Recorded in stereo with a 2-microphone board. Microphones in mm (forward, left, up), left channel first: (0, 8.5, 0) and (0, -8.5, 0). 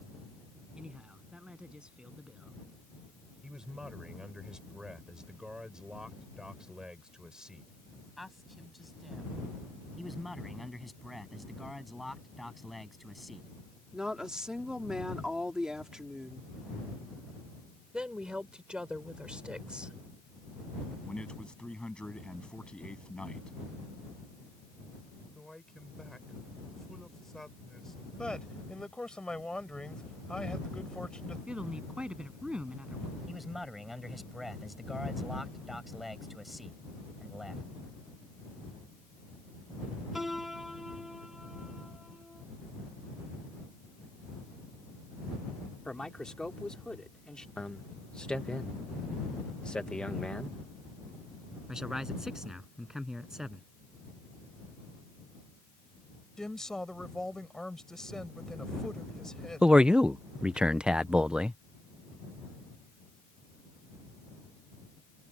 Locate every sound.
0.7 s a man speaking: 65° right (ahead or behind)
3.4 s a man speaking: 45° right (ahead or behind)
8.2 s a woman speaking: 5° right (ahead or behind)
10.0 s a man speaking: centre (ahead or behind)
13.9 s a woman speaking: 40° right (ahead or behind)
17.9 s a woman speaking: 65° right (ahead or behind)
21.1 s a man speaking: 70° left (ahead or behind)
25.4 s a man speaking: 20° left (ahead or behind)
28.2 s a man speaking: 55° left (ahead or behind)
31.5 s a woman speaking: 70° right (ahead or behind)
33.3 s a man speaking: 5° right (ahead or behind)
40.1 s a piano: 15° right (ahead or behind)
45.9 s a man speaking: 45° left (ahead or behind)
47.6 s a man speaking: 60° left (ahead or behind)
51.7 s a man speaking: 35° right (ahead or behind)
56.4 s a woman speaking: 30° left (ahead or behind)
59.6 s a man speaking: 65° right (ahead or behind)